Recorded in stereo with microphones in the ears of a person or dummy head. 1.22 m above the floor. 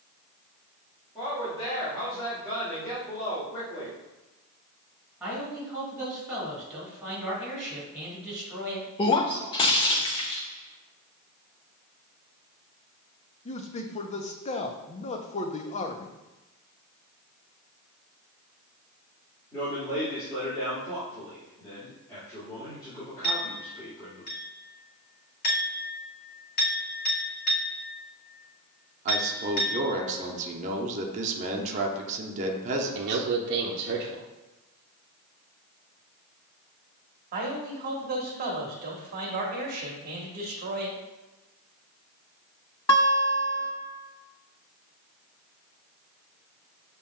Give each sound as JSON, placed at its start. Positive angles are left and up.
{"t": 1.1, "sound": "a woman speaking", "side_deg": 25, "distance_m": 2.0}
{"t": 5.2, "sound": "a man speaking", "side_deg": -5, "distance_m": 2.0}
{"t": 9.0, "sound": "breaking glass", "side_deg": 25, "distance_m": 0.5}
{"t": 13.4, "sound": "a man speaking", "side_deg": 35, "distance_m": 0.6}
{"t": 19.5, "sound": "a man speaking", "side_deg": 25, "distance_m": 2.0}
{"t": 23.2, "sound": "a clink", "side_deg": 55, "distance_m": 1.4}
{"t": 29.1, "sound": "a man speaking", "side_deg": -35, "distance_m": 0.7}
{"t": 33.0, "sound": "a man speaking", "side_deg": -50, "distance_m": 0.6}
{"t": 37.3, "sound": "a man speaking", "side_deg": -45, "distance_m": 1.3}
{"t": 42.9, "sound": "a guitar", "side_deg": 25, "distance_m": 1.7}